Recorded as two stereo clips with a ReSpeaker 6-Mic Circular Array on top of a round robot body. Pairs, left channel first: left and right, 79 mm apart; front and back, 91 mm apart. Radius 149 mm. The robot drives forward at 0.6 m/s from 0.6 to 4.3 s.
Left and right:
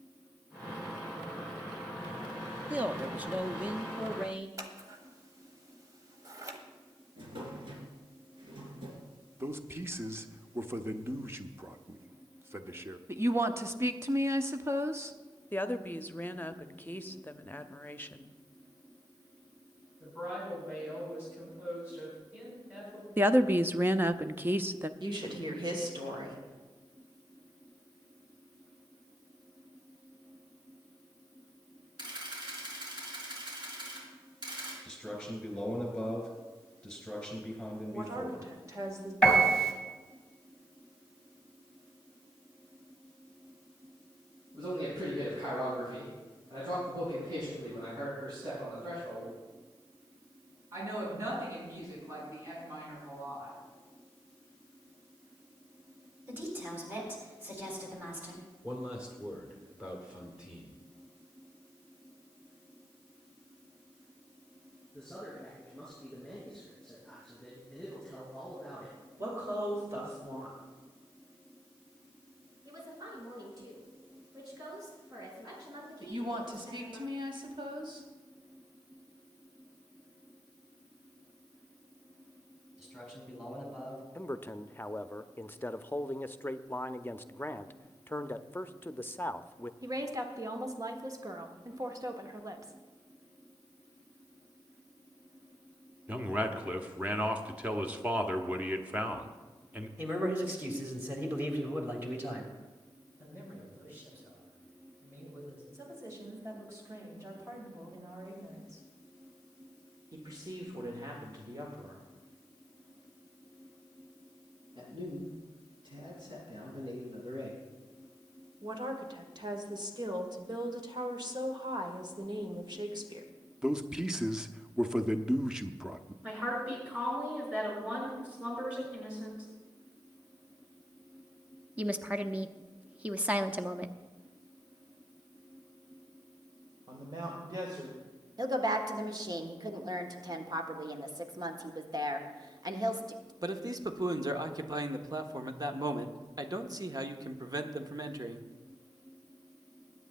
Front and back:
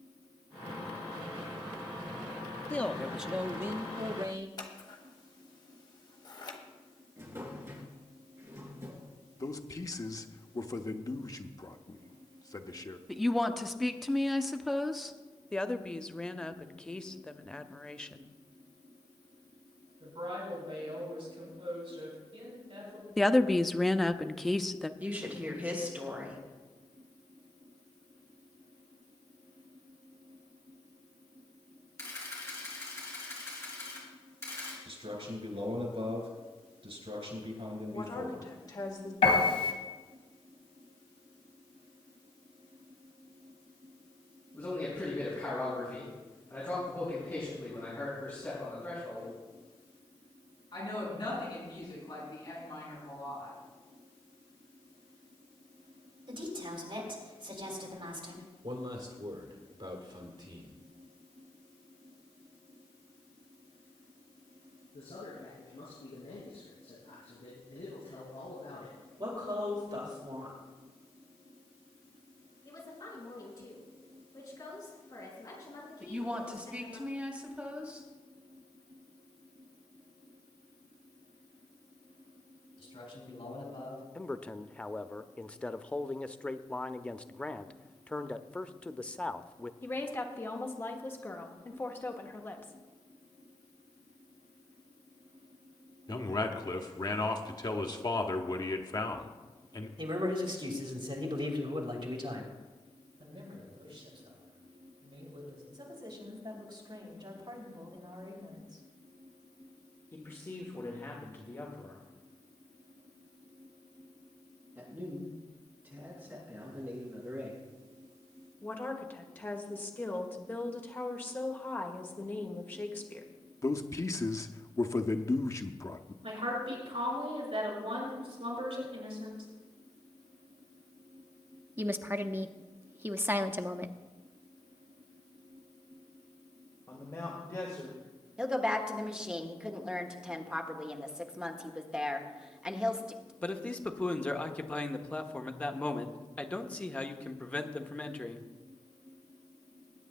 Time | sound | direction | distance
2.7 | a man speaking | 45° right | 0.8 m
4.6 | scissors | 40° right | 1.4 m
7.2 | a drawer | 115° right | 3 m
9.4 | a man speaking | 40° right | 1.1 m
13.1 | a woman speaking | 90° right | 1.1 m
15.5 | a woman speaking | 70° left | 1.0 m
20.0 | a woman speaking | 160° right | 4 m
23.2 | a woman speaking | 85° right | 0.8 m
25.0 | a woman speaking | 105° right | 3 m
32.0 | a camera shutter | 65° right | 4.5 m
34.9 | a man speaking | 175° left | 3.5 m
37.9 | a woman speaking | 45° right | 3 m
39.2 | a piano | 10° left | 2 m
44.5 | a man speaking | 65° right | 5.5 m
50.7 | a woman speaking | 40° right | 6 m
56.3 | a woman speaking | 155° right | 4 m
58.6 | a man speaking | 165° right | 2 m
64.9 | a man speaking | 10° left | 6.5 m
69.2 | a woman speaking | 140° right | 2.5 m
72.7 | a woman speaking | 50° right | 5.5 m
76.0 | a woman speaking | 105° right | 2.5 m
82.8 | a man speaking | 5° right | 5 m
84.2 | a man speaking | 65° left | 0.8 m
89.8 | a woman speaking | 60° right | 1.5 m
96.1 | a man speaking | 25° right | 1.7 m
100.0 | a man speaking | 155° right | 3 m
103.2 | a man speaking | 160° right | 6.5 m
105.7 | a woman speaking | 145° right | 4 m
110.1 | a man speaking | 60° right | 2.0 m
114.8 | a man speaking | 110° right | 6.5 m
118.6 | a woman speaking | 70° right | 1.9 m
123.6 | a man speaking | 15° right | 1.0 m
126.2 | a woman speaking | 165° right | 6 m
131.8 | a woman speaking | 145° right | 1.0 m
136.9 | a man speaking | 55° right | 2 m
138.4 | a woman speaking | 100° right | 1.6 m
143.4 | a man speaking | 70° right | 1.3 m